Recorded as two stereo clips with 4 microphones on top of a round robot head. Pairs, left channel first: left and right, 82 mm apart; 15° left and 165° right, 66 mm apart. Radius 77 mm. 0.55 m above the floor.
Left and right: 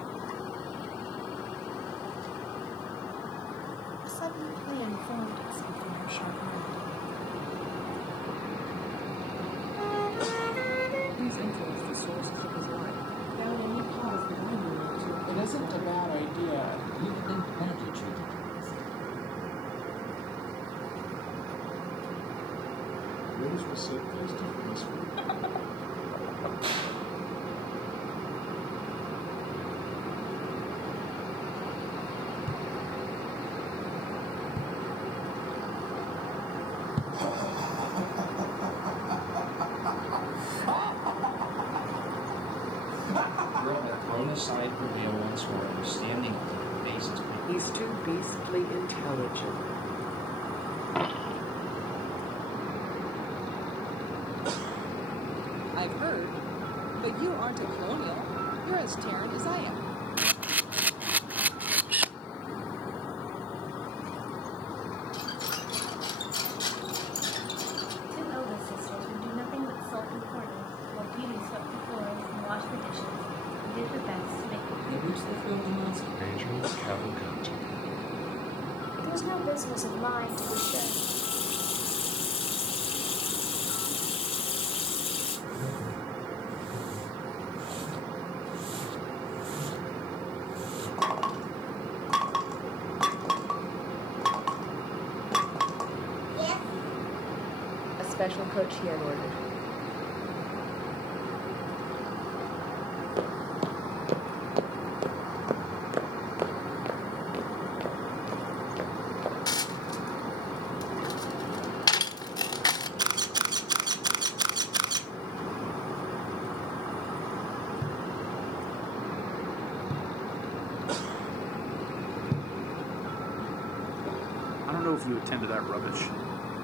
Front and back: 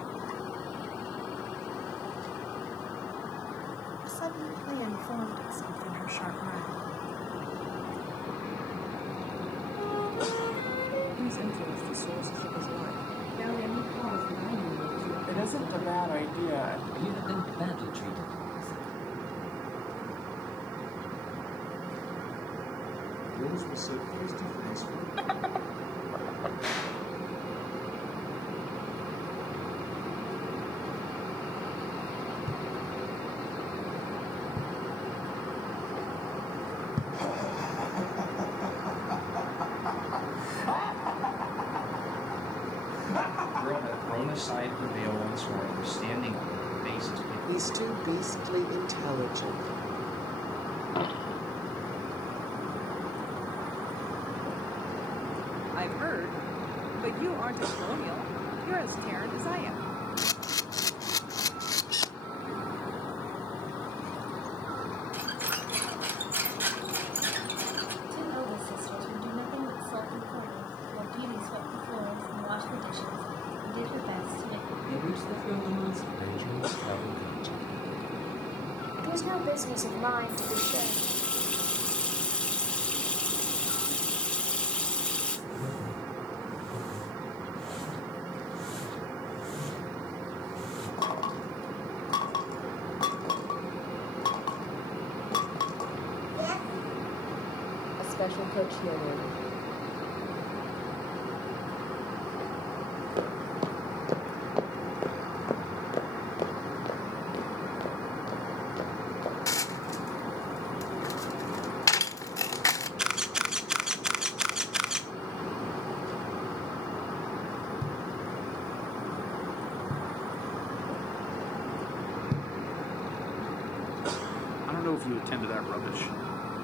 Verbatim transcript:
A sudden plan formed itself in her sharp mind. Please influence the sources of his life without any cause that I know of. It isn't a bad idea. You have been badly treated. Rose was set face to face with. Aside the veil once more and was standing on her basis. He's too beastly intelligent. I've heard, but you aren't a colonial. You're as Terran as I am. Two elder sisters would do nothing but sulk and corner while Beauty swept the floors and washed the dishes. Did her best to make it. At least they feel the most dangerous travel country. It was no business of mine, to be sure. A special coach here in order. I don't know if you attended that rubbish.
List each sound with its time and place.
4.0 s a woman speaking: 45° left, 2.5 m; by 6.8 s 70° left, 3.5 m
9.8 s a flute: 5° left, 7 m
11.2 s a woman speaking: 140° right, 1.1 m
13.3 s a woman speaking: 75° right, 9 m
15.3 s a woman speaking: 75° left, 4.5 m
17.0 s a man speaking: 100° left, 3.5 m
23.3 s a man speaking: 60° left, 4.5 m
25.2 s laughter: 105° left, 2.5 m
26.6 s a gunshot: 70° right, 5.5 m
32.5 s a thud: 115° right, 1.7 m
37.1 s laughter: 65° right, 7 m
43.6 s a man speaking: 80° right, 5 m
47.5 s a woman speaking: 160° left, 1.8 m
51.0 s a dropped coin: 5° left, 5 m
55.8 s a woman speaking: 105° right, 1.2 m
60.2 s a camera shutter: 20° right, 0.7 m
65.1 s a squeak: 130° left, 3 m
68.0 s a woman speaking: 170° right, 4 m
74.8 s a man speaking: 70° right, 5.5 m
76.2 s a man speaking: 10° left, 3 m
79.0 s a woman speaking: 145° left, 3 m
80.3 s a running tap: 90° left, 4.5 m
85.5 s a whoosh: 70° right, 5.5 m
91.0 s knocking: 5° right, 3.5 m
96.3 s a child speaking: 105° right, 3.5 m
98.0 s a woman speaking: 10° right, 3 m
103.2 s footsteps: 140° right, 1.8 m; by 109.4 s 10° right, 5 m
109.5 s dishes clattering: 50° left, 1.3 m
113.0 s a camera shutter: 85° right, 1.7 m
117.8 s a thud: straight behind, 3 m
124.7 s a man speaking: 40° right, 1.5 m